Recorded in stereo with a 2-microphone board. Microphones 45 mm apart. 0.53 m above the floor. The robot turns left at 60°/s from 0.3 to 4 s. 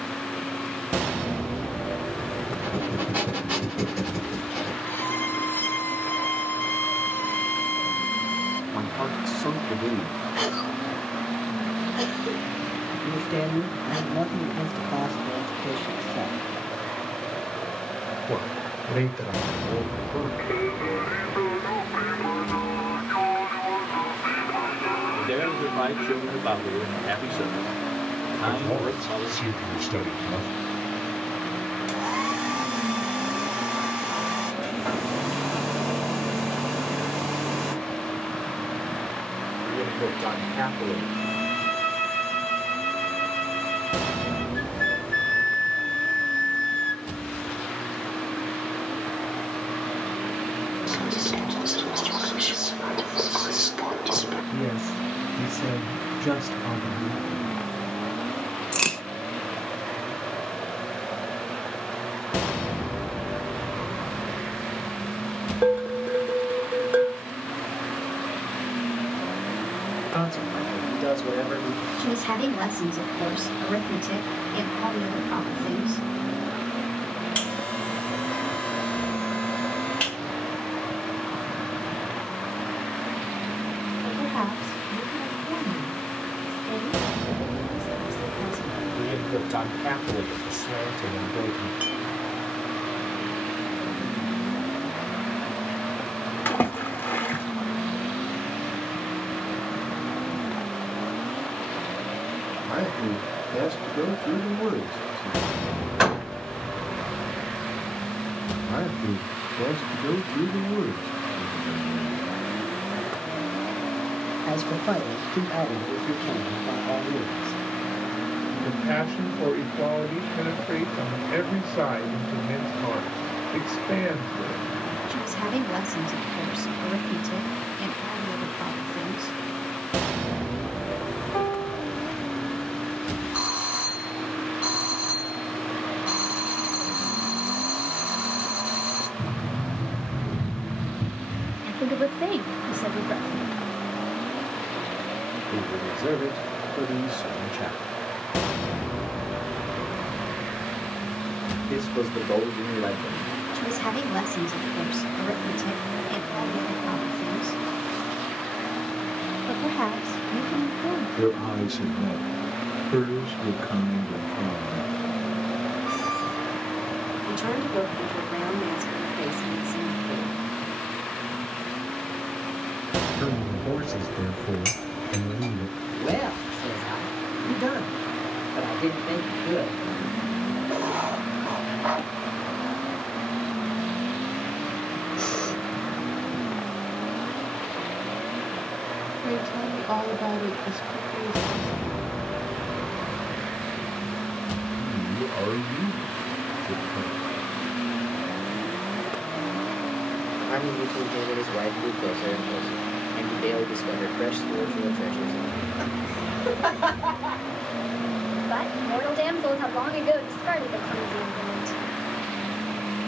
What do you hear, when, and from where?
2.5 s breathing: 95° right, 2.5 m; by 4.8 s 175° left, 2.5 m
4.9 s a violin: 50° left (ahead or behind), 0.6 m
8.7 s a man speaking: 10° left (ahead or behind), 0.7 m
10.3 s a cough: 5° right (ahead or behind), 3 m
13.0 s a man speaking: 5° left (ahead or behind), 0.8 m
18.3 s a man speaking: 5° left (ahead or behind), 2.5 m
20.4 s singing: 45° left (ahead or behind), 1.1 m
25.2 s a man speaking: 25° right (ahead or behind), 0.9 m
28.4 s a man speaking: 5° right (ahead or behind), 2.5 m
31.9 s a hair dryer: 15° right (ahead or behind), 2.0 m
34.6 s a hair dryer: centre (ahead or behind), 2.5 m
39.6 s a man speaking: 25° right (ahead or behind), 1.9 m
41.1 s a violin: 10° left (ahead or behind), 1.9 m
44.5 s a flute: 30° left (ahead or behind), 1.6 m
50.9 s whispering: 15° right (ahead or behind), 1.1 m
54.5 s a woman speaking: centre (ahead or behind), 2.0 m
58.7 s a crack: 15° left (ahead or behind), 0.9 m
65.6 s dishes clattering: 35° right (ahead or behind), 0.8 m
70.1 s a man speaking: 10° left (ahead or behind), 1.2 m
72.0 s a woman speaking: 25° right (ahead or behind), 1.6 m
77.3 s a buzzer: 25° left (ahead or behind), 1.5 m
84.0 s a woman speaking: 10° right (ahead or behind), 2.5 m
89.0 s a man speaking: 10° right (ahead or behind), 2 m
91.8 s a clink: 35° right (ahead or behind), 1.2 m
96.5 s a splash: 50° left (ahead or behind), 0.9 m
102.7 s a man speaking: 5° right (ahead or behind), 3 m
106.0 s a door slam: 5° right (ahead or behind), 2 m
108.7 s a man speaking: 25° left (ahead or behind), 0.8 m
114.5 s a man speaking: 20° left (ahead or behind), 0.8 m
118.7 s a man speaking: 15° right (ahead or behind), 2.5 m
125.1 s a woman speaking: 15° right (ahead or behind), 0.6 m
131.3 s a piano: 55° left (ahead or behind), 0.9 m
133.3 s a doorbell: 25° right (ahead or behind), 1.8 m
139.2 s a sliding door: 5° right (ahead or behind), 3.5 m
141.7 s a woman speaking: 30° right (ahead or behind), 0.7 m
145.5 s a man speaking: 20° right (ahead or behind), 0.9 m
151.7 s a man speaking: 5° left (ahead or behind), 0.9 m
153.5 s a woman speaking: 20° left (ahead or behind), 1.0 m
159.5 s a woman speaking: 15° left (ahead or behind), 0.7 m
161.2 s a man speaking: centre (ahead or behind), 1.0 m
165.8 s a squeak: 15° left (ahead or behind), 1.1 m
167.3 s a woman speaking: 20° right (ahead or behind), 1.3 m
173.2 s a man speaking: 10° left (ahead or behind), 2 m
174.7 s cutlery clinking: 15° left (ahead or behind), 2.5 m
176.0 s a man speaking: 10° left (ahead or behind), 1.9 m
180.7 s writing: 35° right (ahead or behind), 0.7 m
185.2 s breathing: 20° left (ahead or behind), 0.7 m
189.2 s a woman speaking: 20° right (ahead or behind), 0.7 m
194.8 s a man speaking: 5° right (ahead or behind), 2 m
200.4 s a man speaking: 25° left (ahead or behind), 1.3 m
205.5 s laughter: 15° right (ahead or behind), 1.8 m
208.5 s a woman speaking: 15° left (ahead or behind), 2.5 m